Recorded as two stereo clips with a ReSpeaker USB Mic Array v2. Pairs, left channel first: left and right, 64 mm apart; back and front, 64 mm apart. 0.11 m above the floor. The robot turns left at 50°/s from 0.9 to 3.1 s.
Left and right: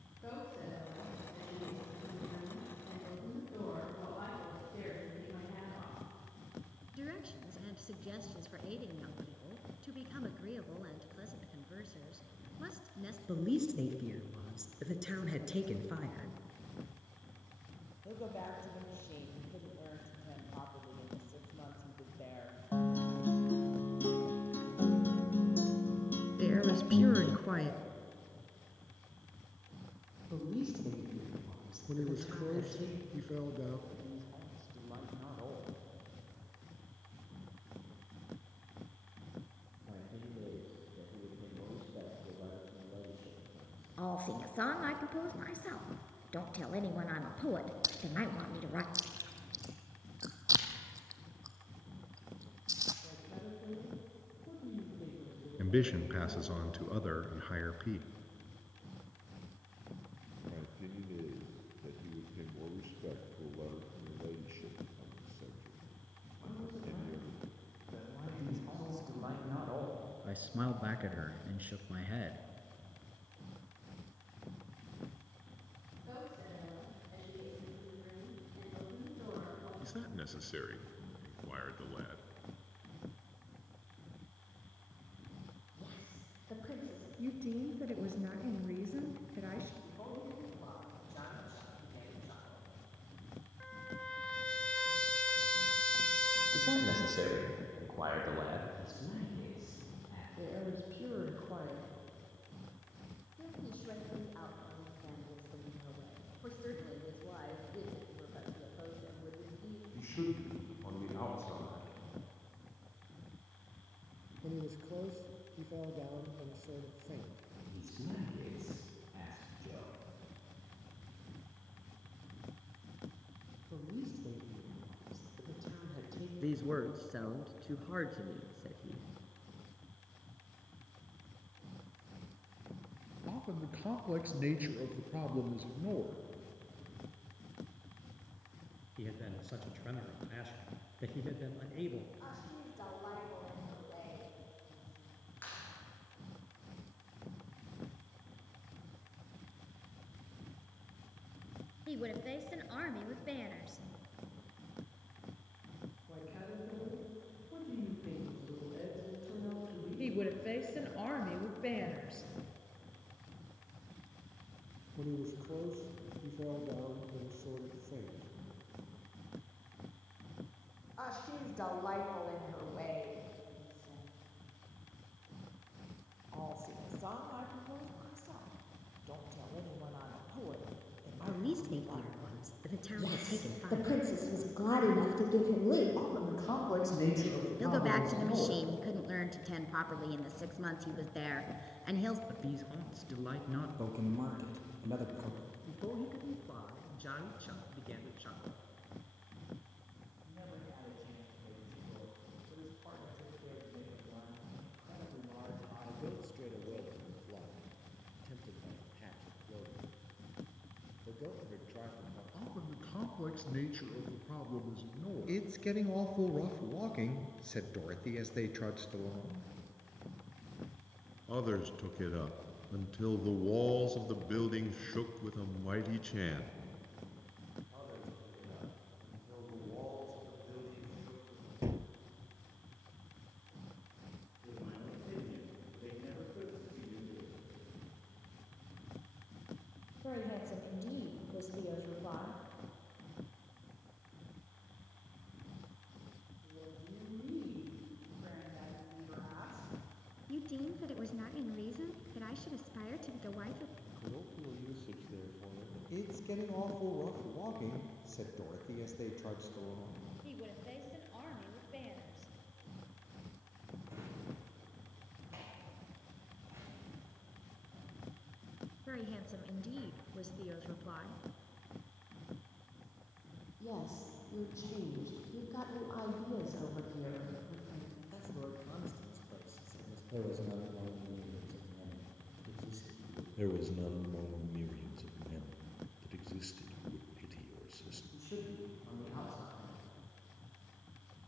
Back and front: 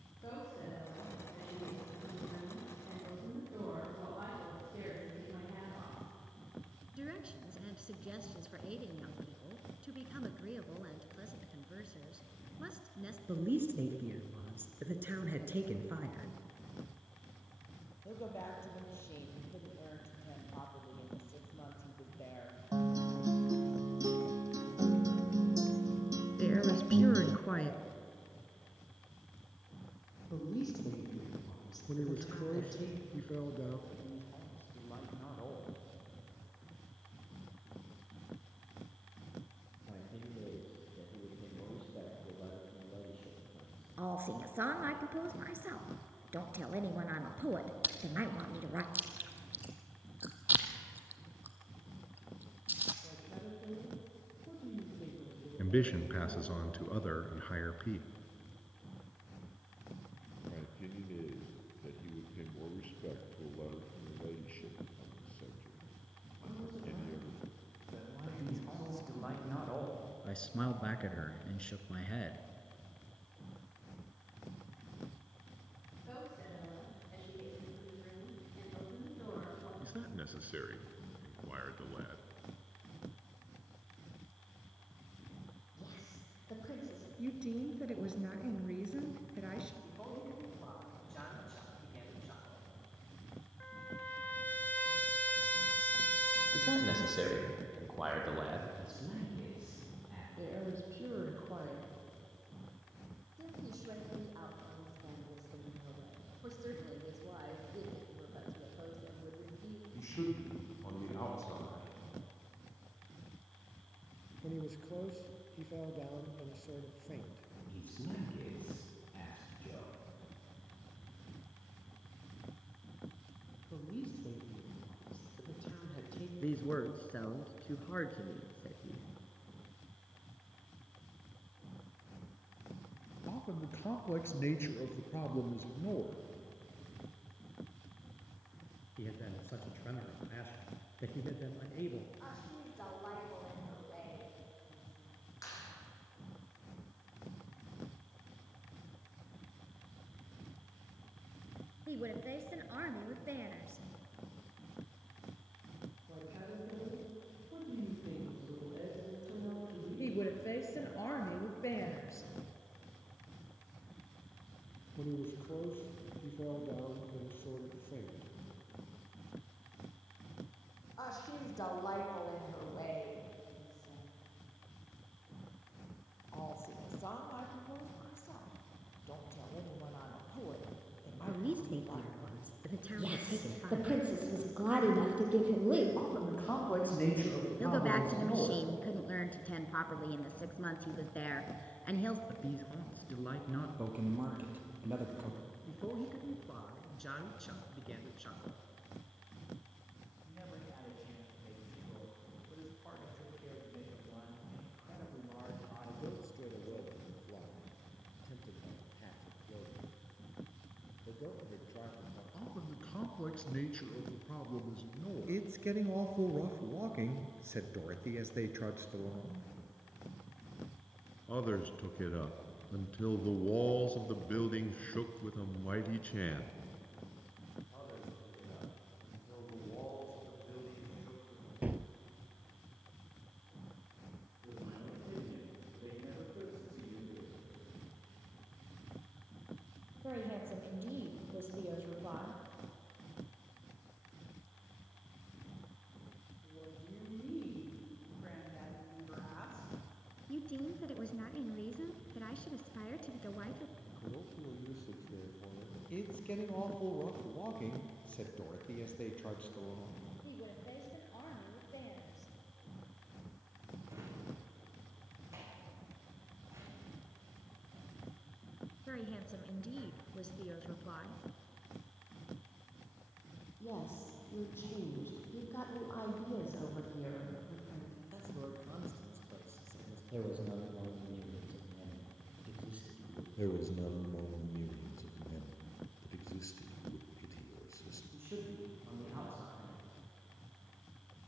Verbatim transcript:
Go, said Ella, as she went into the room and opened the door while Ivor prepared to take my hat off. Directions and suggestions for aiding young people to become agreeable and pleasant conversers must necessarily. The least they feared was that the town had taken fire. He'll go back to the machine. He couldn't learn to tend properly in the six months he was there. The air was pure and quiet. The least they feared was when he was close, he fell down. These heights delight not all. Twenty days that he would think always best to let us know ladyship comes. I'll sing a song I propose myself. Don't tell anyone I'm a poet. They might want me to write. Ambition passes on to other and higher people. My opinion is that he would pay more respect to a letter from your ladyship on the subject than any other thing. That like these halls delight not all. I smiled back at her and shook my head. Go, said Ella, as she came into the room and opened the door. Is that necessary? Inquired the lad. The princess. You deemed that it was not in reason that I should. Before we could reply, Johnny Chuck began to chuckle. Is that necessary? Inquired the lad. It's nowadays. The air is pure and quiet. Filthy, shriekingly outlined scandals fading away. For certainly his wife, if it were but to oppose them, would indeed. He should be on the outside. When he was close, he fell down in a sort of faint. He's blankets? Asked Joe. The least they feared was that the town had taken. These words sound too hard to me, said he. Often the complex nature of the problem is ignored. He had been in such a tremor of passion that he had been unable. Oh, she's delightful in her way. He would have faced an army with banners. Like Caterpillar, what do you think little Ed will turn out to be? He would have faced an army with banners. When he was close, he fell down in a sort of faint. Ah, she's delightful in her way, he said. I'll sing a song I propose myself. Don't tell anyone I'm a poet. The least they feared was that the town yes, had taken fire. The princess was glad enough to give him leave. Often the complex nature of the He'll go back to the machine. He couldn't learn to tend properly in the six months he was there. And he'll. But these haunts delight not. Folk in the market, another poet. Before he could reply, Johnny Chuck began to chuckle. He never had a chance to make a stroke, but his partner took care to make a blunt. Incredibly large eyes. Goat strayed away from the flock, tempted by the patch of clover. The goat herd tried to talk. Often the complex nature of the problem is ignored. It's getting awful rough walking, said Dorothy as they trudged along. Others took it up until the walls of the building shook with a mighty chant. Others took it up until the walls of the building shook with a mighty chant. It was my own opinion that they never could succeed in doing it. Very handsome indeed, was Theo's reply. What do you mean? Granddaddy Beaver asked. You deemed that it was not in reason that I should aspire to be the wife of. A colloquial usage there for them. It's getting awful rough walking, said Dorothy as they trudged along. He would have faced an army with banners. Very handsome indeed, was Theo's reply. Yes, you're changed. You've got new ideas over here, returned. That's Lord Constant's place, said Miss. There was none among the myriads of men that existed who would. There was none among the myriads of men that existed who would pity or assist. He should be on the outside.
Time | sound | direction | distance
0.2 | a woman speaking | 155° left | 7 m
6.9 | a woman speaking | 45° right | 1.4 m
13.3 | a woman speaking | 20° right | 1.6 m
18.1 | a woman speaking | 135° left | 3 m
22.7 | a guitar | 30° left | 0.6 m
26.4 | a woman speaking | 160° left | 1.2 m
30.3 | a woman speaking | 170° right | 4.5 m
31.9 | a man speaking | 175° left | 1.4 m
33.9 | a man speaking | 125° right | 4 m
39.9 | a man speaking | 105° right | 3 m
44.0 | a woman speaking | 35° left | 1.5 m
47.8 | chewing | 60° right | 1.1 m
53.0 | a woman speaking | 95° left | 4.5 m
55.6 | a man speaking | 150° right | 1.1 m
60.5 | a man speaking | 115° right | 2 m
66.4 | a man speaking | 35° left | 4 m
68.3 | a man speaking | 95° right | 5 m
70.2 | a man speaking | 120° right | 1.2 m
76.1 | a woman speaking | 115° right | 8.5 m
79.8 | a man speaking | 5° left | 1.2 m
85.8 | a woman speaking | 155° left | 5 m
87.2 | a woman speaking | 70° right | 1.8 m
89.8 | a man speaking | 100° left | 7.5 m
93.6 | a trumpet | 150° left | 1.2 m
96.5 | a man speaking | 85° right | 3.5 m
98.7 | a man speaking | 75° left | 4.5 m
100.4 | a woman speaking | 40° right | 4 m
103.4 | a woman speaking | 20° left | 4.5 m
109.9 | a man speaking | 140° left | 5.5 m
114.4 | a man speaking | 90° right | 1.9 m
117.7 | a man speaking | 120° right | 3.5 m
123.7 | a woman speaking | 110° right | 3.5 m
126.4 | a man speaking | 165° right | 1.2 m
133.3 | a man speaking | 145° right | 1.8 m
139.0 | a man speaking | 175° right | 1.4 m
142.2 | a woman speaking | 105° left | 6.5 m
145.4 | a clap | 150° left | 6 m
151.9 | a woman speaking | 10° right | 1.3 m
156.1 | a woman speaking | 5° left | 7 m
160.0 | a woman speaking | 165° left | 2 m
165.0 | a man speaking | 130° right | 3 m
171.0 | a woman speaking | 165° left | 4.5 m
176.3 | a woman speaking | 135° right | 3.5 m
181.3 | a woman speaking | 20° right | 1.5 m
183.0 | a woman speaking | 70° left | 3.5 m
186.0 | a man speaking | 115° left | 5.5 m
187.6 | a woman speaking | 175° right | 1.3 m
192.3 | a man speaking | 175° right | 1.7 m
193.8 | a man speaking | 60° right | 3 m
195.7 | a man speaking | 105° left | 1.3 m
200.2 | a man speaking | 90° right | 6.5 m
205.8 | a man speaking | 175° left | 2.5 m
212.3 | a man speaking | 130° left | 1.7 m
215.3 | a man speaking | 15° left | 1.4 m
221.3 | a man speaking | 155° left | 1.2 m
227.7 | a man speaking | 125° right | 5.5 m
231.6 | a gunshot | 65° right | 0.6 m
234.4 | a man speaking | 15° left | 8.5 m
240.0 | a woman speaking | 50° left | 4 m
246.4 | a woman speaking | 105° right | 7 m
250.3 | a woman speaking | 140° left | 1.1 m
253.8 | a man speaking | 170° left | 2.5 m
255.9 | a man speaking | 110° left | 2.5 m
260.2 | a woman speaking | straight behind | 3 m
263.9 | a drawer | 45° right | 6 m
268.9 | a woman speaking | 135° left | 1.1 m
273.6 | a woman speaking | 130° left | 4.5 m
278.1 | a man speaking | 45° left | 3 m
280.1 | a man speaking | 70° right | 4 m
283.4 | a man speaking | 175° left | 2.5 m
288.1 | a man speaking | 55° left | 5.5 m